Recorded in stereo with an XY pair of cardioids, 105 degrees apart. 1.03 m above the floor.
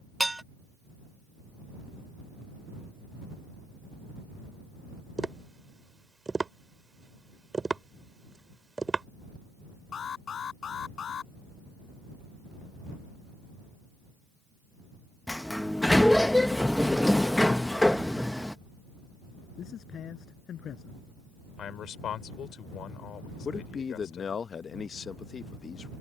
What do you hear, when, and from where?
0.2 s dishes clattering: 10° right
5.2 s tapping: 25° right
9.9 s an alarm: 50° left
15.3 s a sliding door: 10° left
19.6 s a man speaking: 60° left
21.6 s a man speaking: 65° left
23.4 s a man speaking: 45° left